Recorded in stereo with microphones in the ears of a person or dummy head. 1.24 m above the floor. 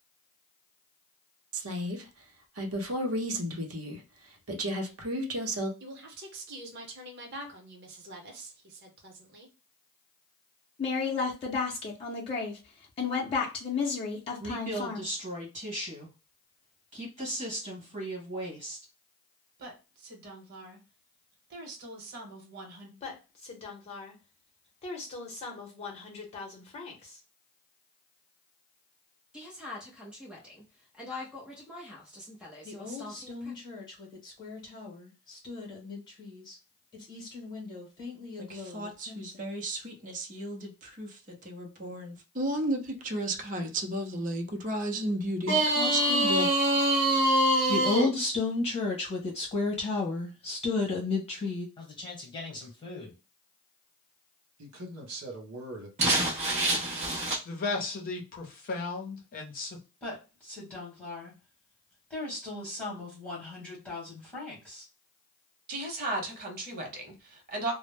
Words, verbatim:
Slave, I before reasoned with you, but you have proved yourself— You will have to excuse my turning my back on you, Missus Levis, he said pleasantly. Mary left the basket on the grave and went back to the misery of Pine Rebuild Farm. Destroyed tissue. Keep the system free of waste. But, said Dunflower, there is still a sum of one hundred. But, said Dunflower, there is still a sum of one hundred thousand francs. She has had her country wedding, and I've got rid of my house to some fellows the who are starting The old stone church with its square tower stood amid trees, its eastern window faintly aglow. Like thoughts whose very sweetness yielded proof that they were born. Along the picturesque heights above the lake would rise in beauty the costly The old stone church with its square tower stood amid trees. How's the chance of getting some food? He couldn't have said a word. Vivacity profound and sub- But, said Dunflower, there is still a sum of one hundred thousand francs. She has had her country wedding, and I-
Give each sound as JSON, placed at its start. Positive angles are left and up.
{"t": 1.5, "sound": "a woman speaking", "side_deg": -70, "distance_m": 0.7}
{"t": 5.8, "sound": "a woman speaking", "side_deg": -55, "distance_m": 0.7}
{"t": 10.8, "sound": "a woman speaking", "side_deg": 30, "distance_m": 0.5}
{"t": 14.4, "sound": "a woman speaking", "side_deg": -40, "distance_m": 1.3}
{"t": 19.6, "sound": "a woman speaking", "side_deg": -55, "distance_m": 0.9}
{"t": 23.0, "sound": "a woman speaking", "side_deg": 35, "distance_m": 0.8}
{"t": 29.3, "sound": "a woman speaking", "side_deg": -5, "distance_m": 0.5}
{"t": 32.6, "sound": "a woman speaking", "side_deg": 25, "distance_m": 0.9}
{"t": 38.4, "sound": "a woman speaking", "side_deg": -40, "distance_m": 0.6}
{"t": 42.4, "sound": "a woman speaking", "side_deg": -40, "distance_m": 0.6}
{"t": 45.5, "sound": "a scream", "side_deg": -60, "distance_m": 1.1}
{"t": 47.7, "sound": "a woman speaking", "side_deg": 30, "distance_m": 1.1}
{"t": 51.8, "sound": "a man speaking", "side_deg": 25, "distance_m": 1.1}
{"t": 54.6, "sound": "a man speaking", "side_deg": -85, "distance_m": 0.9}
{"t": 56.0, "sound": "crumpling", "side_deg": -30, "distance_m": 0.6}
{"t": 57.5, "sound": "a man speaking", "side_deg": 40, "distance_m": 0.7}
{"t": 60.0, "sound": "a woman speaking", "side_deg": 10, "distance_m": 1.0}
{"t": 65.7, "sound": "a woman speaking", "side_deg": -45, "distance_m": 0.9}